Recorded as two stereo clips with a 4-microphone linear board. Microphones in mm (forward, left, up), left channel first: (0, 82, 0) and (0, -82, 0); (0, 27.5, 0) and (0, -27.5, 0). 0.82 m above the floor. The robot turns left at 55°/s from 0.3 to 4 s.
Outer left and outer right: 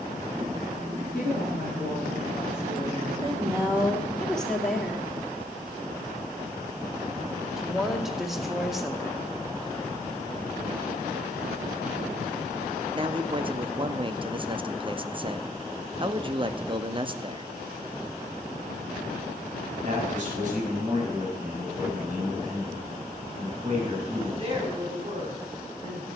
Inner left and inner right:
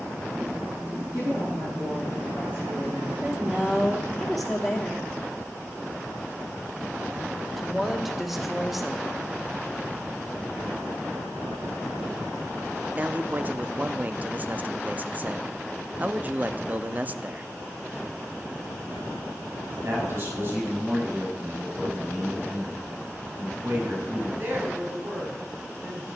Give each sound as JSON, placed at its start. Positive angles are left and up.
{"t": 1.1, "sound": "a woman speaking", "azimuth_deg": 105, "distance_m": 7.5}
{"t": 3.2, "sound": "a woman speaking", "azimuth_deg": -140, "distance_m": 2.0}
{"t": 7.6, "sound": "a woman speaking", "side_deg": 0, "distance_m": 1.9}
{"t": 12.9, "sound": "a man speaking", "side_deg": -30, "distance_m": 0.7}
{"t": 19.8, "sound": "a man speaking", "side_deg": -50, "distance_m": 7.0}
{"t": 24.4, "sound": "a woman speaking", "side_deg": -35, "distance_m": 5.5}